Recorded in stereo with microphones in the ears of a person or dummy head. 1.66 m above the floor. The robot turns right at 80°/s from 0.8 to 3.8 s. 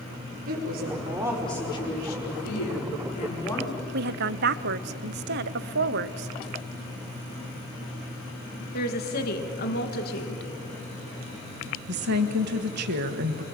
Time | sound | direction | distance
0.5 | a woman speaking | 50° right | 5.5 m
3.9 | a woman speaking | 55° right (ahead or behind) | 0.8 m
8.7 | a woman speaking | 55° left (ahead or behind) | 1.9 m
11.9 | a woman speaking | 55° right (ahead or behind) | 1.3 m